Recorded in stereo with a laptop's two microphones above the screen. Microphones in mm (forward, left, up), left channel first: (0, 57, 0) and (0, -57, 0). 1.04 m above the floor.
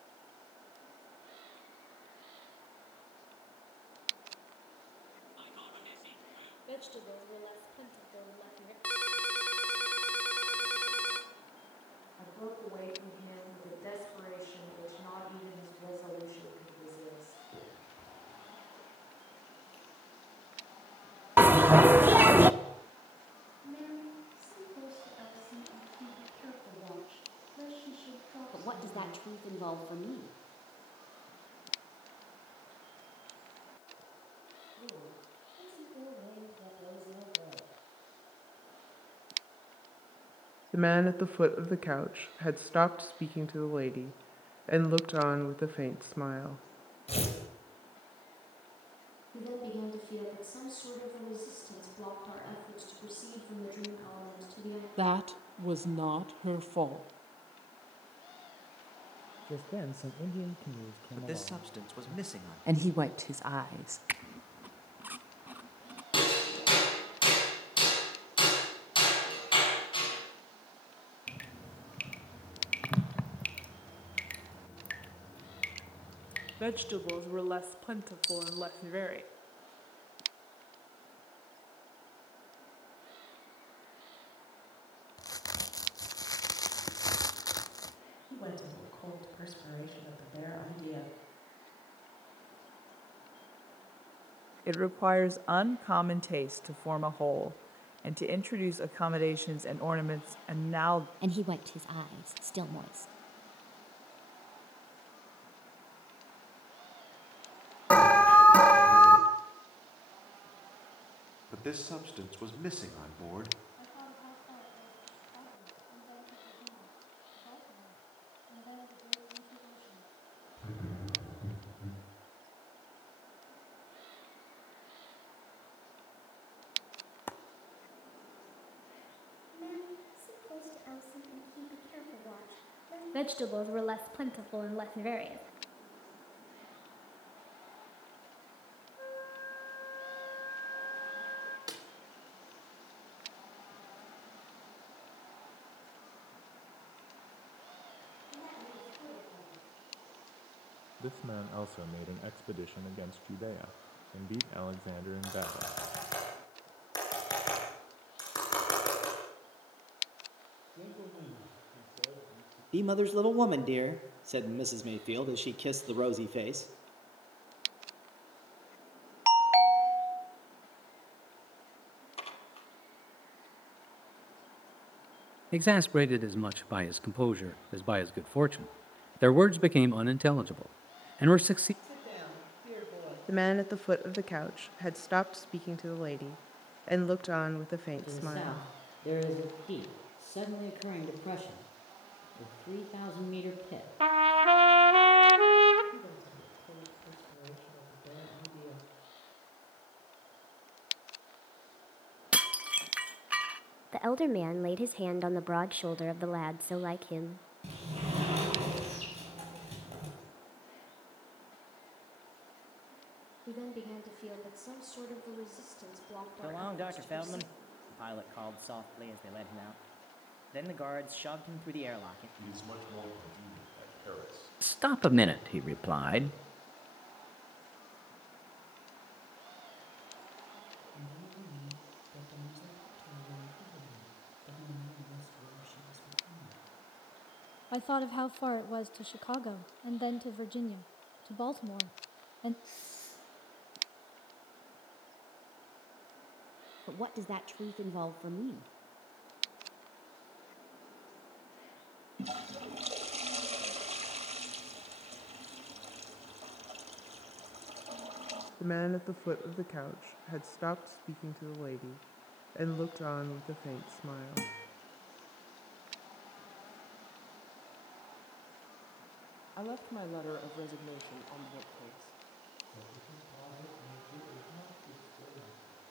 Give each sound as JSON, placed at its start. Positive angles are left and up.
{"t": 5.4, "sound": "whispering", "side_deg": -60, "distance_m": 2.0}
{"t": 6.7, "sound": "a woman speaking", "side_deg": 65, "distance_m": 4.5}
{"t": 8.8, "sound": "a ringtone", "side_deg": 15, "distance_m": 1.8}
{"t": 12.2, "sound": "a woman speaking", "side_deg": 25, "distance_m": 8.5}
{"t": 17.5, "sound": "a finger snap", "side_deg": 60, "distance_m": 7.0}
{"t": 21.4, "sound": "a bell", "side_deg": -15, "distance_m": 1.0}
{"t": 23.6, "sound": "a woman speaking", "side_deg": -10, "distance_m": 8.5}
{"t": 28.5, "sound": "a woman speaking", "side_deg": 50, "distance_m": 2.5}
{"t": 34.8, "sound": "a woman speaking", "side_deg": -55, "distance_m": 6.0}
{"t": 40.7, "sound": "a woman speaking", "side_deg": -15, "distance_m": 1.0}
{"t": 47.1, "sound": "tearing paper", "side_deg": 65, "distance_m": 4.5}
{"t": 49.3, "sound": "a woman speaking", "side_deg": 45, "distance_m": 10.0}
{"t": 55.0, "sound": "a woman speaking", "side_deg": -65, "distance_m": 1.1}
{"t": 59.5, "sound": "a man speaking", "side_deg": 20, "distance_m": 1.0}
{"t": 61.2, "sound": "a man speaking", "side_deg": -5, "distance_m": 1.6}
{"t": 62.7, "sound": "a woman speaking", "side_deg": -25, "distance_m": 1.0}
{"t": 64.1, "sound": "a squeak", "side_deg": -15, "distance_m": 0.9}
{"t": 66.1, "sound": "hammering", "side_deg": 45, "distance_m": 7.0}
{"t": 71.3, "sound": "dripping", "side_deg": 10, "distance_m": 1.3}
{"t": 76.6, "sound": "a woman speaking", "side_deg": -15, "distance_m": 2.5}
{"t": 78.2, "sound": "a dropped coin", "side_deg": 30, "distance_m": 4.5}
{"t": 85.2, "sound": "a crack", "side_deg": 35, "distance_m": 0.6}
{"t": 88.3, "sound": "a woman speaking", "side_deg": 40, "distance_m": 6.5}
{"t": 94.7, "sound": "a woman speaking", "side_deg": -20, "distance_m": 0.5}
{"t": 101.2, "sound": "a woman speaking", "side_deg": -60, "distance_m": 0.9}
{"t": 107.9, "sound": "an alarm", "side_deg": 10, "distance_m": 2.0}
{"t": 111.5, "sound": "a man speaking", "side_deg": -10, "distance_m": 3.0}
{"t": 113.8, "sound": "a woman speaking", "side_deg": 45, "distance_m": 10.0}
{"t": 120.6, "sound": "laughter", "side_deg": 30, "distance_m": 6.5}
{"t": 127.3, "sound": "chopping", "side_deg": 20, "distance_m": 1.2}
{"t": 129.5, "sound": "a woman speaking", "side_deg": 20, "distance_m": 5.0}
{"t": 133.1, "sound": "a woman speaking", "side_deg": -15, "distance_m": 1.6}
{"t": 139.0, "sound": "a flute", "side_deg": 35, "distance_m": 6.0}
{"t": 141.7, "sound": "a snare drum", "side_deg": -35, "distance_m": 3.0}
{"t": 148.3, "sound": "a woman speaking", "side_deg": 40, "distance_m": 7.0}
{"t": 151.0, "sound": "a man speaking", "side_deg": -55, "distance_m": 0.8}
{"t": 155.2, "sound": "typing on a keyboard", "side_deg": 35, "distance_m": 8.5}
{"t": 160.8, "sound": "a man speaking", "side_deg": -65, "distance_m": 4.5}
{"t": 162.7, "sound": "a man speaking", "side_deg": -70, "distance_m": 1.8}
{"t": 169.3, "sound": "a doorbell", "side_deg": -20, "distance_m": 0.8}
{"t": 172.2, "sound": "dishes clattering", "side_deg": 65, "distance_m": 2.0}
{"t": 175.5, "sound": "a man speaking", "side_deg": -15, "distance_m": 0.6}
{"t": 181.8, "sound": "a man speaking", "side_deg": -70, "distance_m": 6.5}
{"t": 183.3, "sound": "a woman speaking", "side_deg": 5, "distance_m": 0.6}
{"t": 188.0, "sound": "a man speaking", "side_deg": 85, "distance_m": 2.5}
{"t": 194.0, "sound": "a trumpet", "side_deg": -60, "distance_m": 1.0}
{"t": 195.9, "sound": "a woman speaking", "side_deg": 80, "distance_m": 4.0}
{"t": 202.3, "sound": "dishes clattering", "side_deg": -10, "distance_m": 0.7}
{"t": 203.9, "sound": "a woman speaking", "side_deg": -15, "distance_m": 0.6}
{"t": 207.6, "sound": "a sliding door", "side_deg": -70, "distance_m": 9.5}
{"t": 213.5, "sound": "a woman speaking", "side_deg": -5, "distance_m": 5.5}
{"t": 216.4, "sound": "a man speaking", "side_deg": -15, "distance_m": 2.0}
{"t": 222.4, "sound": "a man speaking", "side_deg": -45, "distance_m": 6.5}
{"t": 224.6, "sound": "a man speaking", "side_deg": -15, "distance_m": 0.6}
{"t": 230.9, "sound": "a woman speaking", "side_deg": -80, "distance_m": 5.5}
{"t": 237.7, "sound": "a woman speaking", "side_deg": 45, "distance_m": 0.7}
{"t": 242.6, "sound": "writing", "side_deg": 40, "distance_m": 8.5}
{"t": 246.9, "sound": "a woman speaking", "side_deg": -70, "distance_m": 0.8}
{"t": 252.2, "sound": "a toilet flushing", "side_deg": -70, "distance_m": 1.7}
{"t": 258.6, "sound": "a woman speaking", "side_deg": 25, "distance_m": 1.0}
{"t": 264.4, "sound": "a guitar", "side_deg": 20, "distance_m": 0.9}
{"t": 269.6, "sound": "a woman speaking", "side_deg": 40, "distance_m": 1.8}
{"t": 272.7, "sound": "a man speaking", "side_deg": 85, "distance_m": 7.0}